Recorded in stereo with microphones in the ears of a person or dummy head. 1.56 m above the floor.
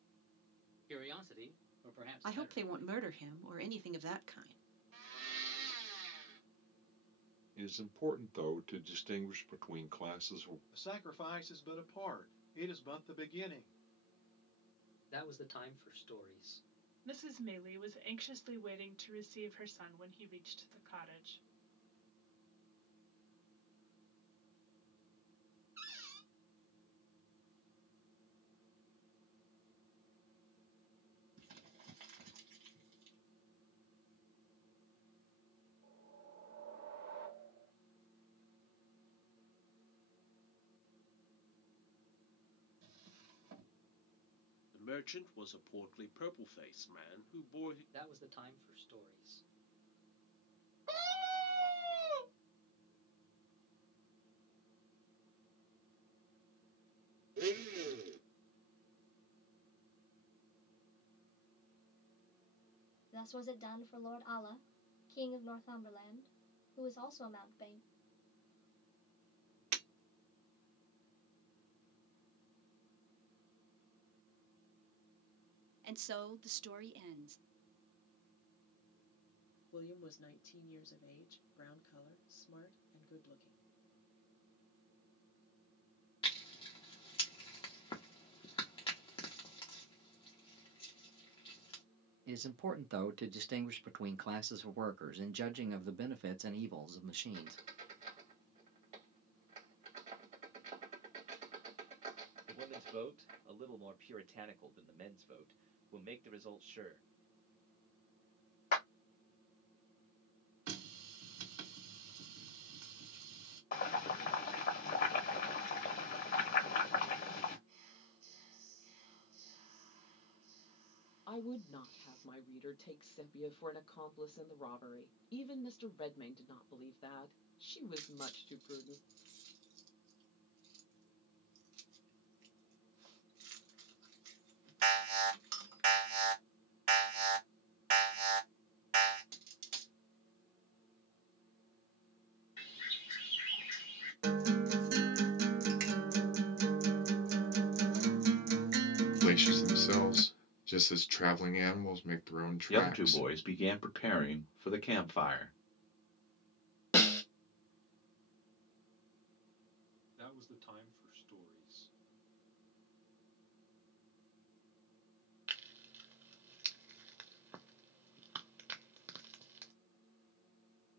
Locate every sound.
0.9 s a man speaking: centre (ahead or behind), 1.0 m; by 3.0 s 55° right (ahead or behind), 1.2 m
2.2 s a woman speaking: 80° right, 0.8 m
4.9 s a blender: 60° right (ahead or behind), 1.3 m
7.6 s a man speaking: 35° right (ahead or behind), 0.8 m
10.7 s a man speaking: 30° left (ahead or behind), 0.9 m
15.1 s a man speaking: 50° left (ahead or behind), 1.2 m
17.1 s a woman speaking: 65° right (ahead or behind), 1.5 m
25.8 s a cupboard door: 10° right (ahead or behind), 0.7 m
31.4 s crumpling: 45° right (ahead or behind), 1.9 m
35.8 s a whoosh: 55° right (ahead or behind), 0.8 m
42.8 s a drawer: 65° right (ahead or behind), 1.6 m
44.7 s a man speaking: 65° left (ahead or behind), 0.7 m
47.9 s a man speaking: 30° right (ahead or behind), 0.9 m
50.9 s a scream: 30° right (ahead or behind), 1.3 m
57.4 s a blender: 55° right (ahead or behind), 0.6 m
63.1 s a woman speaking: 30° left (ahead or behind), 0.8 m
69.7 s breaking glass: 35° right (ahead or behind), 1.7 m
75.8 s a woman speaking: 65° right (ahead or behind), 0.6 m
79.7 s a woman speaking: 75° left (ahead or behind), 0.7 m
86.2 s tearing paper: 30° left (ahead or behind), 1.0 m
92.3 s a man speaking: 55° right (ahead or behind), 0.5 m
97.3 s a squeak: 30° right (ahead or behind), 1.6 m
102.5 s a man speaking: 35° right (ahead or behind), 0.6 m
108.7 s a clap: 45° left (ahead or behind), 1.1 m
110.7 s a running tap: 60° right (ahead or behind), 1.7 m
113.7 s boiling: 50° left (ahead or behind), 1.1 m
117.7 s whispering: 40° right (ahead or behind), 0.8 m
121.3 s a woman speaking: 30° left (ahead or behind), 0.7 m
128.0 s keys jangling: 60° right (ahead or behind), 0.9 m
134.8 s an alarm: 45° right (ahead or behind), 1.9 m
139.3 s a dropped coin: 45° right (ahead or behind), 1.7 m
142.6 s a bird: 45° left (ahead or behind), 1.3 m
144.2 s a guitar: 50° right (ahead or behind), 0.9 m
149.2 s a man speaking: 40° left (ahead or behind), 1.1 m
152.7 s a man speaking: 35° left (ahead or behind), 1.1 m
156.9 s a snare drum: 10° left (ahead or behind), 0.7 m
160.2 s a man speaking: 60° right (ahead or behind), 1.7 m
165.5 s tearing paper: 15° right (ahead or behind), 0.6 m